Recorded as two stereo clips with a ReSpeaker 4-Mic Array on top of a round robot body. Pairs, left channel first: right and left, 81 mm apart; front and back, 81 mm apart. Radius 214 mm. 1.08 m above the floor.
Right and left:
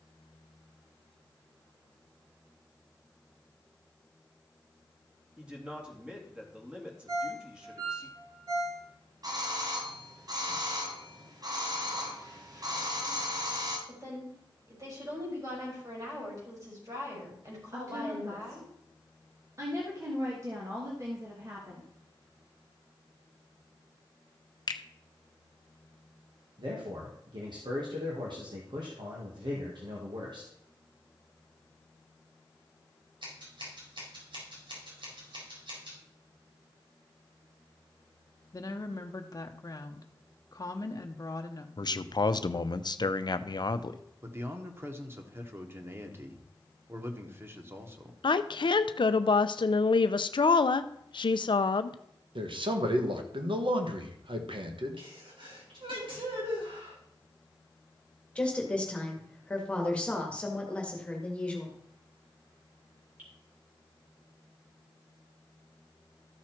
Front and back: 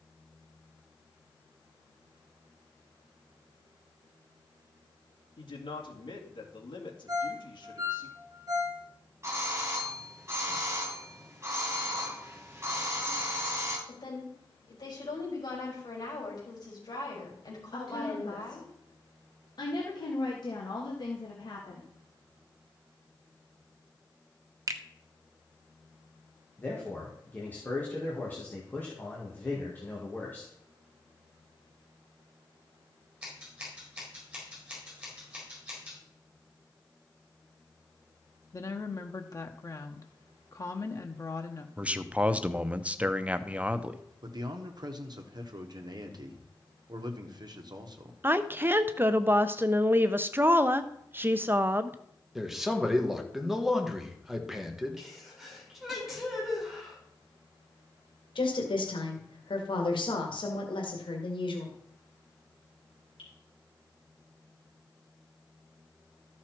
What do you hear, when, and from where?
5.4 s a man speaking: 10° left, 3 m
7.1 s a ringtone: 130° left, 1.6 m
9.2 s a doorbell: 125° left, 2.5 m
13.9 s a woman speaking: 35° left, 5.5 m
17.7 s a woman speaking: 35° left, 1.8 m
24.7 s a finger snap: 130° right, 0.8 m
26.6 s a man speaking: 70° left, 2.5 m
33.2 s scissors: 100° left, 4.5 m
38.5 s a woman speaking: 45° right, 1.0 m
41.8 s a man speaking: 110° right, 0.9 m
44.2 s a man speaking: 150° left, 1.3 m
48.2 s a woman speaking: 115° right, 0.5 m
52.4 s a man speaking: 95° left, 1.5 m
55.0 s a sneeze: 95° left, 4 m
58.4 s a woman speaking: 15° right, 2 m
63.2 s dripping: 20° left, 4 m